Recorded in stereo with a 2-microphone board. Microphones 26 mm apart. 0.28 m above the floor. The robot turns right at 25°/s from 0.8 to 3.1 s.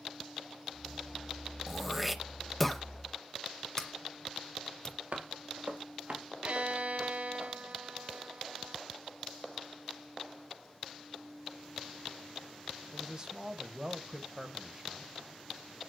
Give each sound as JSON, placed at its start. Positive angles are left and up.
{"t": 1.7, "sound": "throat clearing", "side_deg": -10, "distance_m": 0.8}
{"t": 3.8, "sound": "a sliding door", "side_deg": 15, "distance_m": 1.7}
{"t": 5.1, "sound": "footsteps", "side_deg": -65, "distance_m": 2.5}
{"t": 6.4, "sound": "a violin", "side_deg": -55, "distance_m": 0.9}
{"t": 12.9, "sound": "a man speaking", "side_deg": -30, "distance_m": 1.2}